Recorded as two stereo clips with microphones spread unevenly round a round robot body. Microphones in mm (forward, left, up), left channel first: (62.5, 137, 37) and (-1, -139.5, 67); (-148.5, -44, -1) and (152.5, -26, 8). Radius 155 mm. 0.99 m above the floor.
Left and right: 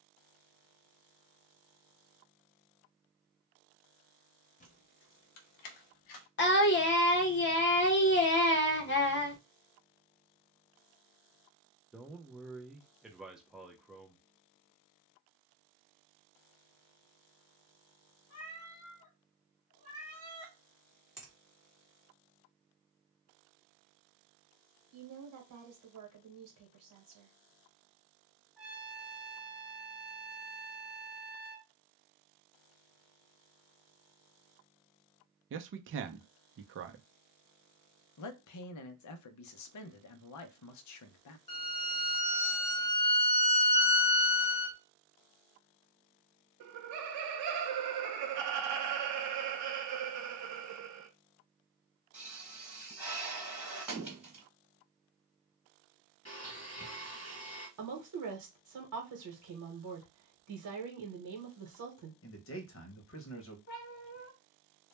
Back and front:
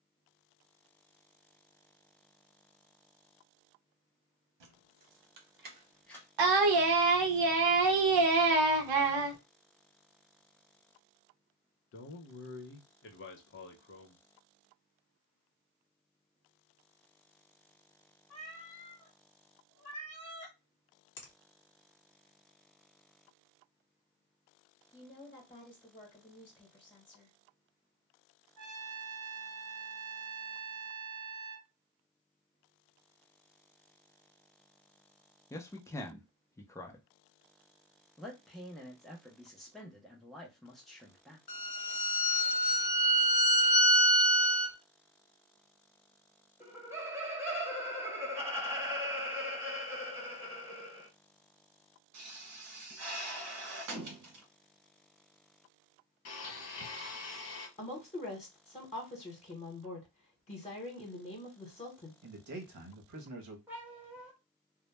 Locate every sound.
4.6 s keys jangling: 10° left, 0.9 m; by 6.3 s 105° left, 0.6 m
6.4 s singing: 25° left, 0.6 m
11.9 s a man speaking: 160° left, 0.6 m
18.3 s a cat meowing: 140° left, 1.0 m
21.2 s a finger snap: 165° left, 1.1 m
24.9 s a woman speaking: 110° right, 1.1 m
28.6 s a trumpet: 15° right, 0.9 m
35.5 s a man speaking: 105° right, 0.5 m
38.2 s a man speaking: 95° left, 0.5 m
41.5 s a violin: 155° left, 1.0 m
46.6 s laughter: 80° right, 0.6 m
52.1 s a pop: 15° right, 1.3 m
56.2 s a blender: 155° left, 1.3 m
57.8 s a woman speaking: 115° right, 1.0 m
62.2 s a man speaking: 40° left, 0.8 m
63.7 s a cat meowing: 75° left, 0.8 m